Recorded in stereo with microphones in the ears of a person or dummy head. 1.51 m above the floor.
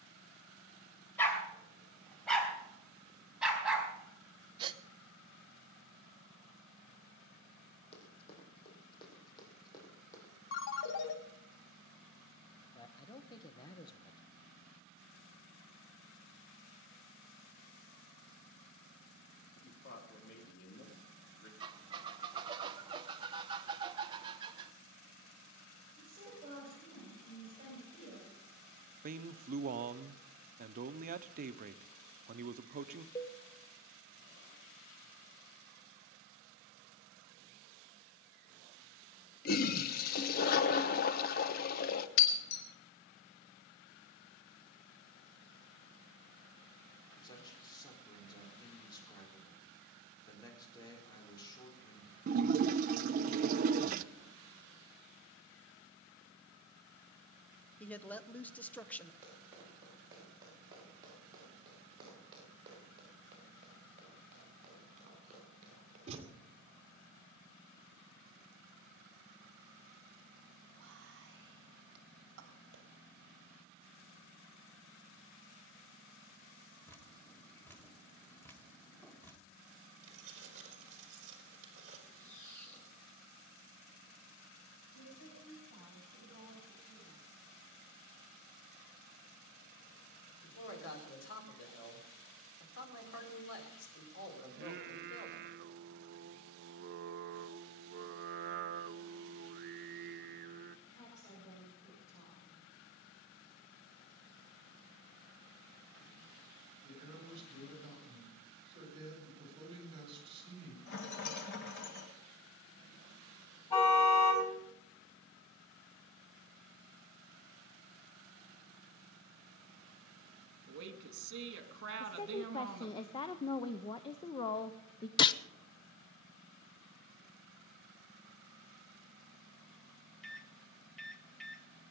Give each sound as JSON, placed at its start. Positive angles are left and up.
{"t": 1.2, "sound": "a dog barking", "side_deg": 15, "distance_m": 3.0}
{"t": 4.6, "sound": "a gasp", "side_deg": -25, "distance_m": 0.7}
{"t": 7.9, "sound": "running footsteps", "side_deg": 40, "distance_m": 4.0}
{"t": 10.5, "sound": "a ringtone", "side_deg": 60, "distance_m": 1.1}
{"t": 12.8, "sound": "a man speaking", "side_deg": 25, "distance_m": 1.2}
{"t": 19.6, "sound": "a man speaking", "side_deg": 70, "distance_m": 3.5}
{"t": 21.6, "sound": "a squeak", "side_deg": -20, "distance_m": 0.7}
{"t": 25.9, "sound": "a woman speaking", "side_deg": -30, "distance_m": 7.0}
{"t": 29.0, "sound": "a man speaking", "side_deg": -50, "distance_m": 0.7}
{"t": 33.1, "sound": "a cowbell", "side_deg": 15, "distance_m": 0.8}
{"t": 39.5, "sound": "a toilet flushing", "side_deg": 55, "distance_m": 0.9}
{"t": 42.2, "sound": "breaking glass", "side_deg": 70, "distance_m": 1.8}
{"t": 47.2, "sound": "a man speaking", "side_deg": 25, "distance_m": 4.5}
{"t": 52.3, "sound": "a splash", "side_deg": -40, "distance_m": 0.6}
{"t": 57.8, "sound": "a woman speaking", "side_deg": 10, "distance_m": 0.9}
{"t": 59.2, "sound": "running footsteps", "side_deg": -10, "distance_m": 8.0}
{"t": 66.1, "sound": "a thud", "side_deg": -30, "distance_m": 2.0}
{"t": 70.7, "sound": "whispering", "side_deg": -65, "distance_m": 1.8}
{"t": 76.9, "sound": "dripping", "side_deg": 10, "distance_m": 1.3}
{"t": 80.0, "sound": "keys jangling", "side_deg": -35, "distance_m": 4.5}
{"t": 82.1, "sound": "a squeak", "side_deg": 10, "distance_m": 2.5}
{"t": 84.9, "sound": "a woman speaking", "side_deg": 80, "distance_m": 8.0}
{"t": 90.4, "sound": "a man speaking", "side_deg": 80, "distance_m": 4.0}
{"t": 94.5, "sound": "singing", "side_deg": -50, "distance_m": 0.6}
{"t": 100.9, "sound": "a woman speaking", "side_deg": 25, "distance_m": 6.5}
{"t": 106.8, "sound": "a man speaking", "side_deg": -25, "distance_m": 7.5}
{"t": 110.9, "sound": "a rattle", "side_deg": 55, "distance_m": 1.7}
{"t": 113.7, "sound": "a car horn", "side_deg": 30, "distance_m": 5.0}
{"t": 120.7, "sound": "a woman speaking", "side_deg": -65, "distance_m": 2.0}
{"t": 122.0, "sound": "a woman speaking", "side_deg": 25, "distance_m": 0.5}
{"t": 125.2, "sound": "a gunshot", "side_deg": 25, "distance_m": 0.5}
{"t": 130.2, "sound": "a microwave", "side_deg": 5, "distance_m": 1.4}